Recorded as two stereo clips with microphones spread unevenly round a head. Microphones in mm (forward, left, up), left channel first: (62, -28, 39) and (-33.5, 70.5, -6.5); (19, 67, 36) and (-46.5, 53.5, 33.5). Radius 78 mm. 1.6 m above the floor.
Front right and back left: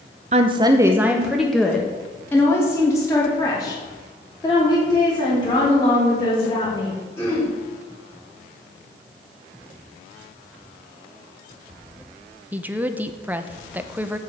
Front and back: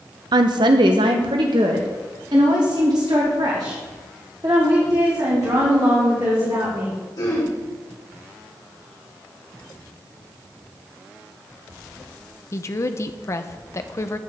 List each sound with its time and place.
0.3 s a woman speaking: 170° right, 0.8 m; by 7.0 s 105° right, 5.5 m
7.2 s throat clearing: 25° left, 6.5 m
12.5 s a woman speaking: 45° left, 0.8 m